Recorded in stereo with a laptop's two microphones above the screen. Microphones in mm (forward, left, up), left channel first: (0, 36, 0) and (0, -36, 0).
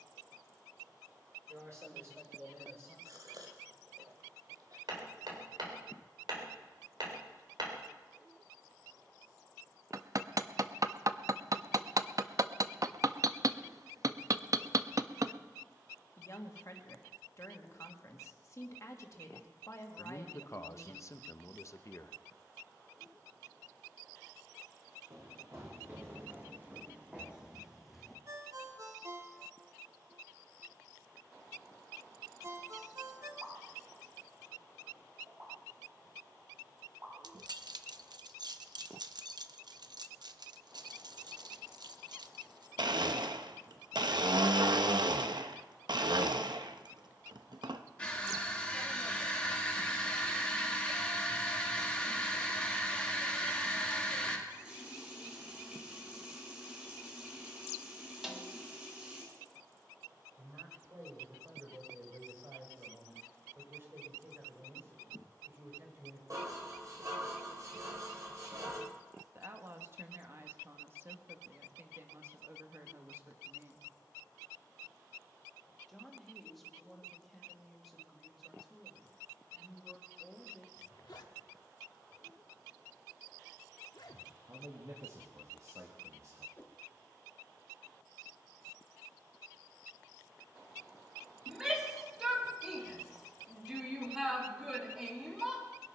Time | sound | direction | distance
1.5 | a man speaking | 45° right (ahead or behind) | 3.5 m
3.0 | a gasp | 60° right (ahead or behind) | 2.5 m
4.9 | hammering | 80° right | 3.5 m
9.9 | hammering | 50° right (ahead or behind) | 0.7 m
16.2 | a woman speaking | 45° left (ahead or behind) | 1.6 m
20.0 | a man speaking | 40° left (ahead or behind) | 0.7 m
25.1 | running footsteps | 40° right (ahead or behind) | 3 m
28.3 | a ringtone | 50° right (ahead or behind) | 1.3 m
33.4 | a pop | 35° right (ahead or behind) | 7 m
37.2 | keys jangling | 75° right (ahead or behind) | 0.6 m
42.8 | a blender | 90° right | 0.7 m
48.0 | crushing | 15° left (ahead or behind) | 2.5 m
54.5 | a running tap | 20° right (ahead or behind) | 8.5 m
58.2 | a snare drum | 5° right (ahead or behind) | 1.5 m
60.4 | a man speaking | 35° right (ahead or behind) | 5 m
66.3 | dishes clattering | 55° right (ahead or behind) | 3 m
69.3 | a woman speaking | 35° right (ahead or behind) | 1.5 m
75.9 | a woman speaking | centre (ahead or behind) | 2 m
80.7 | a zipper | 75° left (ahead or behind) | 1.2 m
84.5 | a man speaking | 50° right (ahead or behind) | 1.8 m
86.6 | a whoosh | 30° left (ahead or behind) | 0.7 m
91.5 | a shout | 10° right (ahead or behind) | 2.5 m